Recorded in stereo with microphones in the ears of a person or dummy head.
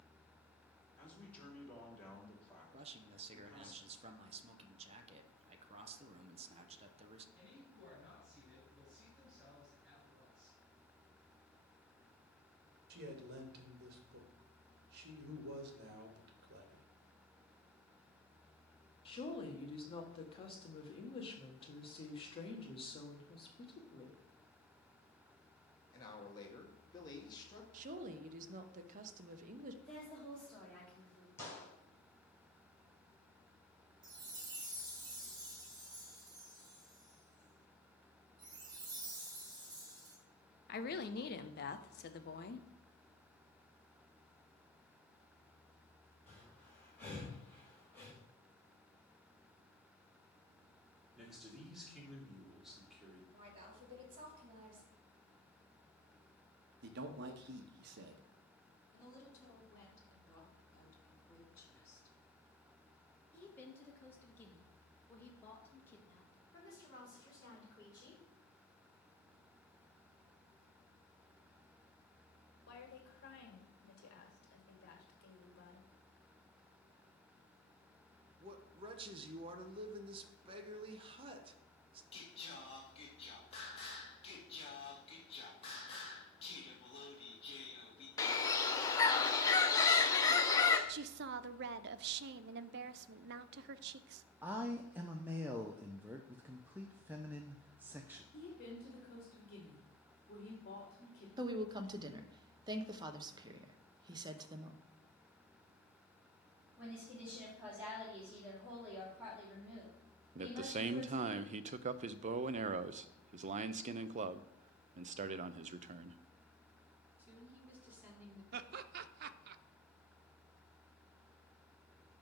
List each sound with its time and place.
1.0 s a man speaking: 10° left (ahead or behind), 3.5 m
2.7 s a man speaking: 30° right (ahead or behind), 0.8 m
7.3 s a woman speaking: 5° right (ahead or behind), 5 m
12.9 s a man speaking: 60° right (ahead or behind), 1.7 m
19.1 s a woman speaking: 35° left (ahead or behind), 1.6 m
25.9 s a man speaking: 25° left (ahead or behind), 1.3 m
27.7 s a woman speaking: 45° right (ahead or behind), 0.9 m
29.8 s a woman speaking: 5° left (ahead or behind), 3 m
31.4 s a gunshot: 15° left (ahead or behind), 4 m
34.0 s a chime: 25° right (ahead or behind), 1.9 m
40.7 s a woman speaking: 45° left (ahead or behind), 0.8 m
46.3 s breathing: 15° left (ahead or behind), 4 m
51.1 s a man speaking: centre (ahead or behind), 3 m
53.3 s a woman speaking: 35° right (ahead or behind), 3.5 m
56.8 s a man speaking: 65° right (ahead or behind), 1.1 m
58.9 s a woman speaking: 15° left (ahead or behind), 3.5 m
63.3 s a woman speaking: 10° left (ahead or behind), 2 m
66.5 s a woman speaking: 25° left (ahead or behind), 4 m
72.7 s a woman speaking: 65° left (ahead or behind), 2 m
78.4 s a man speaking: 30° right (ahead or behind), 0.8 m
82.1 s singing: 40° left (ahead or behind), 2 m
88.2 s a bird: 25° left (ahead or behind), 0.8 m
90.9 s a woman speaking: 65° right (ahead or behind), 0.6 m
94.4 s a man speaking: 10° right (ahead or behind), 0.5 m
98.3 s a woman speaking: 45° left (ahead or behind), 2.5 m
101.4 s a woman speaking: 25° right (ahead or behind), 0.9 m
106.8 s a woman speaking: 5° right (ahead or behind), 2.5 m
110.3 s a man speaking: 40° right (ahead or behind), 0.5 m
117.2 s a woman speaking: 10° right (ahead or behind), 2 m
118.5 s laughter: 55° right (ahead or behind), 0.6 m